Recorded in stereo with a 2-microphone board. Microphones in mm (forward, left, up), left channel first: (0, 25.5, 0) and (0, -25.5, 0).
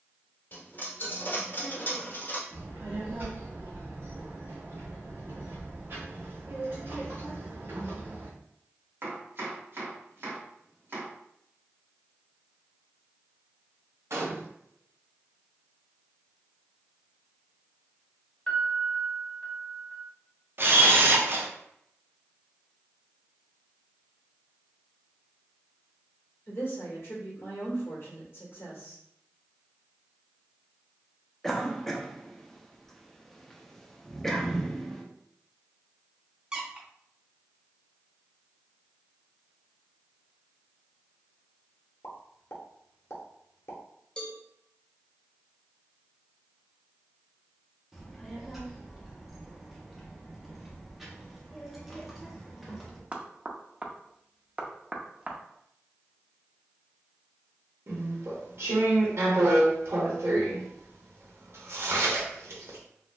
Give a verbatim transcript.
To this I attribute my own fortunate success. Chewing Apple Part three.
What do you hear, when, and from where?
0.5 s a dropped coin: 45° left (ahead or behind), 0.7 m
2.5 s a child speaking: 50° right (ahead or behind), 0.8 m
9.0 s chopping: 50° right (ahead or behind), 1.4 m
14.1 s a gunshot: 70° right (ahead or behind), 0.7 m
18.5 s a piano: 5° left (ahead or behind), 0.8 m
20.6 s a camera shutter: 50° right (ahead or behind), 0.5 m
26.5 s a woman speaking: 50° left (ahead or behind), 1.7 m
31.4 s a cough: 5° left (ahead or behind), 0.5 m
36.5 s a squeak: 20° right (ahead or behind), 0.7 m
42.0 s a pop: 60° left (ahead or behind), 0.7 m
44.2 s a cowbell: 15° left (ahead or behind), 0.6 m
47.9 s a child speaking: 5° right (ahead or behind), 0.7 m
53.1 s knocking: 25° right (ahead or behind), 0.5 m
57.9 s chewing: 65° right (ahead or behind), 0.9 m